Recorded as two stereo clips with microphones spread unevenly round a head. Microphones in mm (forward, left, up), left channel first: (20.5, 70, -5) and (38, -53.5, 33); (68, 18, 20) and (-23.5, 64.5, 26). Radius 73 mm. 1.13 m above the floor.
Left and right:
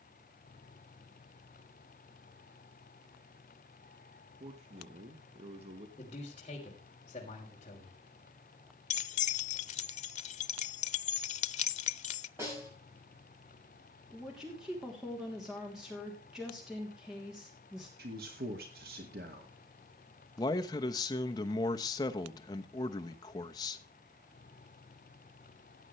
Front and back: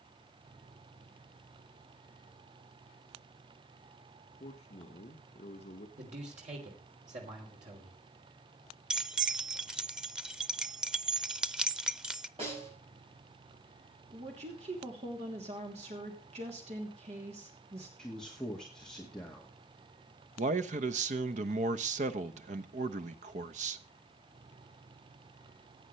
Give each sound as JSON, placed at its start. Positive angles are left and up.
{"t": 4.4, "sound": "a man speaking", "azimuth_deg": -40, "distance_m": 2.0}
{"t": 6.0, "sound": "a man speaking", "azimuth_deg": 150, "distance_m": 3.0}
{"t": 8.9, "sound": "keys jangling", "azimuth_deg": 70, "distance_m": 0.7}
{"t": 12.4, "sound": "a snare drum", "azimuth_deg": -155, "distance_m": 6.0}
{"t": 14.1, "sound": "a woman speaking", "azimuth_deg": -170, "distance_m": 3.0}
{"t": 18.0, "sound": "a man speaking", "azimuth_deg": -110, "distance_m": 1.9}
{"t": 20.4, "sound": "a man speaking", "azimuth_deg": 160, "distance_m": 1.0}